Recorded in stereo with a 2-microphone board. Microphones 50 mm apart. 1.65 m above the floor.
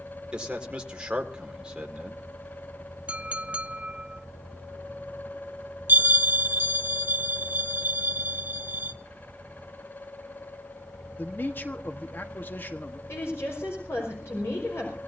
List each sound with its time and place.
0.3 s a man speaking: 20° right (ahead or behind), 2 m
3.1 s a clink: 25° right (ahead or behind), 0.5 m
5.9 s a bell: 45° right (ahead or behind), 1.3 m
11.2 s a man speaking: 40° left (ahead or behind), 1.3 m
13.1 s a woman speaking: 65° left (ahead or behind), 5 m